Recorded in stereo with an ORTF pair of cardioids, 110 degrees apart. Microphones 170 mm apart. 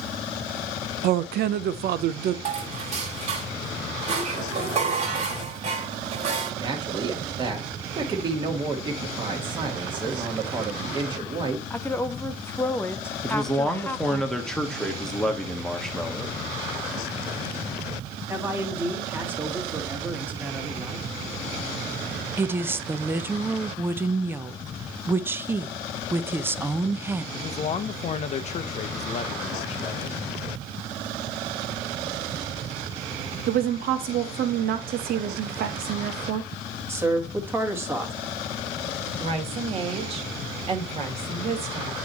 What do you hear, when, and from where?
1.0 s a man speaking: 70° right, 0.6 m
2.5 s dishes clattering: 45° right, 2 m
6.6 s a man speaking: 25° right, 1.8 m
11.7 s a woman speaking: 15° left, 0.6 m
13.2 s a man speaking: 5° left, 1.4 m
18.3 s a man speaking: 10° right, 2.0 m
22.4 s a woman speaking: 15° right, 0.6 m
27.3 s a man speaking: 40° left, 0.8 m
33.5 s a woman speaking: 60° right, 1.4 m
36.9 s a woman speaking: 15° right, 1.7 m
39.2 s a woman speaking: 35° right, 2 m